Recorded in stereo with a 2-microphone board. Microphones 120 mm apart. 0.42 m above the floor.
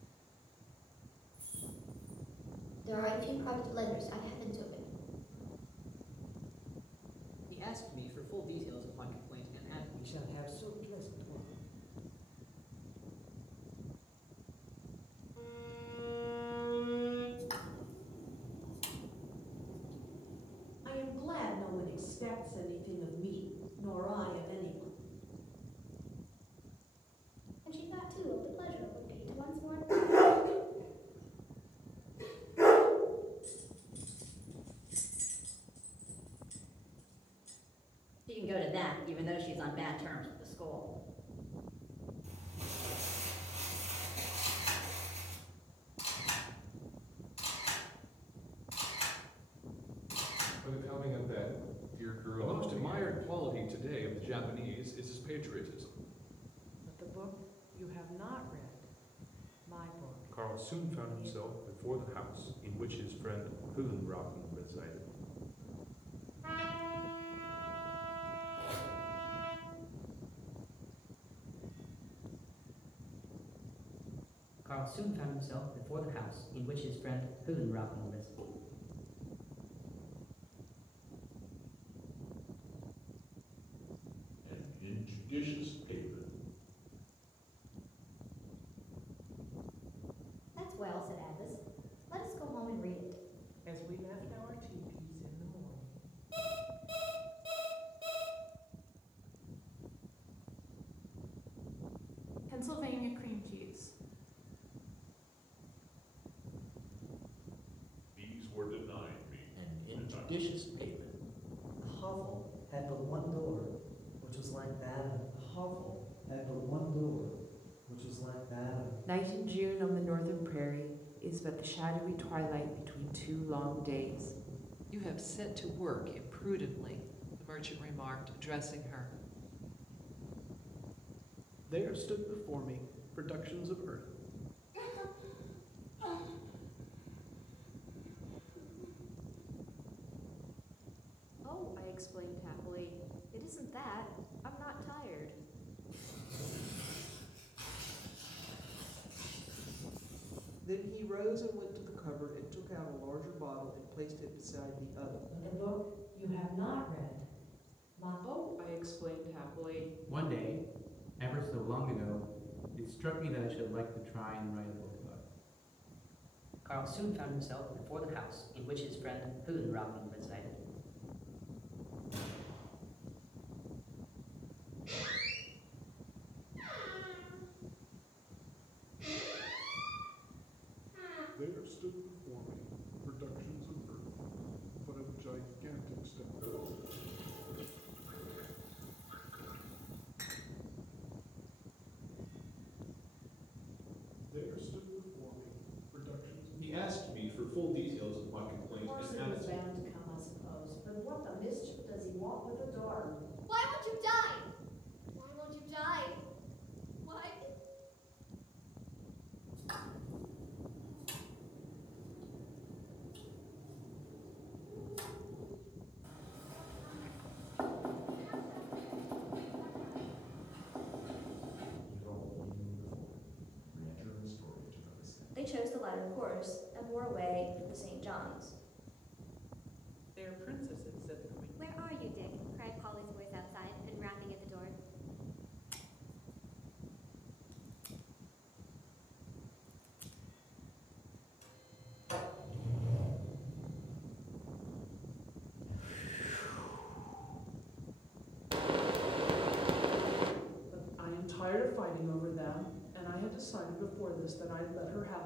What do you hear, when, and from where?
1.3 s keys jangling: 10° left (ahead or behind), 3 m
2.9 s a woman speaking: 35° left (ahead or behind), 1.9 m
7.5 s a man speaking: 25° left (ahead or behind), 1.1 m
9.9 s a man speaking: 55° left (ahead or behind), 1.3 m
15.4 s a violin: 30° left (ahead or behind), 1.0 m
17.4 s a pop: 60° left (ahead or behind), 0.8 m
20.9 s a woman speaking: 35° left (ahead or behind), 1.7 m
27.6 s a woman speaking: 50° left (ahead or behind), 2.0 m
29.9 s a dog barking: 25° left (ahead or behind), 1.7 m
33.4 s keys jangling: 70° left (ahead or behind), 2.5 m
38.3 s a woman speaking: 5° right (ahead or behind), 1.0 m
42.2 s crumpling: 70° right (ahead or behind), 1.7 m
44.4 s a camera shutter: 60° left (ahead or behind), 2.5 m
50.6 s a man speaking: 20° right (ahead or behind), 2.5 m
52.4 s a man speaking: 10° right (ahead or behind), 0.8 m
56.9 s a woman speaking: 10° right (ahead or behind), 1.1 m
60.3 s a man speaking: 15° right (ahead or behind), 0.9 m
66.4 s a trumpet: 20° right (ahead or behind), 1.7 m
68.6 s a squeak: 55° left (ahead or behind), 2.0 m
74.7 s a man speaking: 15° left (ahead or behind), 1.2 m
78.4 s dishes clattering: 35° left (ahead or behind), 2.5 m
84.4 s a man speaking: 55° left (ahead or behind), 1.8 m
90.6 s a woman speaking: 25° left (ahead or behind), 1.6 m
93.7 s a woman speaking: 20° right (ahead or behind), 1.1 m
96.3 s an alarm clock: 45° right (ahead or behind), 0.8 m
102.5 s a woman speaking: 20° left (ahead or behind), 1.1 m
108.2 s a man speaking: 10° right (ahead or behind), 1.8 m
109.5 s a man speaking: 40° right (ahead or behind), 0.9 m
111.8 s a man speaking: 25° left (ahead or behind), 1.8 m
115.3 s a man speaking: 50° left (ahead or behind), 2.5 m
119.1 s a woman speaking: 20° right (ahead or behind), 0.8 m
124.9 s a woman speaking: 5° left (ahead or behind), 0.8 m
131.7 s a man speaking: 10° right (ahead or behind), 0.7 m
134.7 s a gasp: 65° left (ahead or behind), 1.2 m
141.4 s a woman speaking: 25° left (ahead or behind), 0.9 m
145.9 s tearing paper: 40° left (ahead or behind), 3.5 m
150.7 s a woman speaking: 30° right (ahead or behind), 0.9 m
155.3 s a woman speaking: 65° left (ahead or behind), 3 m
158.2 s a woman speaking: 5° right (ahead or behind), 0.9 m
160.1 s a man speaking: 5° right (ahead or behind), 2.5 m
166.7 s a man speaking: 5° right (ahead or behind), 1.7 m
172.1 s a gunshot: 55° right (ahead or behind), 3.5 m
174.9 s a squeak: 5° right (ahead or behind), 3.5 m
181.3 s a man speaking: 20° right (ahead or behind), 0.8 m
186.3 s a toilet flushing: 60° right (ahead or behind), 1.8 m
190.2 s a clink: 25° right (ahead or behind), 0.6 m
194.3 s a man speaking: 40° right (ahead or behind), 3 m
196.6 s a man speaking: 30° right (ahead or behind), 1.5 m
198.7 s a woman speaking: 10° left (ahead or behind), 3 m
203.5 s a shout: 35° right (ahead or behind), 1.4 m
207.4 s a cowbell: 70° left (ahead or behind), 2 m
209.6 s a pop: 50° right (ahead or behind), 1.7 m
216.0 s knocking: 20° right (ahead or behind), 1.4 m
221.9 s a man speaking: 70° left (ahead or behind), 2.5 m
225.3 s a woman speaking: 5° right (ahead or behind), 1.9 m
230.2 s a woman speaking: centre (ahead or behind), 1.6 m
231.6 s a woman speaking: 20° right (ahead or behind), 0.8 m
235.7 s scissors: 15° left (ahead or behind), 0.7 m
241.4 s a sliding door: 80° left, 2.5 m
245.7 s a whoosh: 80° left, 0.7 m
248.5 s a pop: 45° right (ahead or behind), 0.7 m
250.7 s a woman speaking: 30° left (ahead or behind), 1.5 m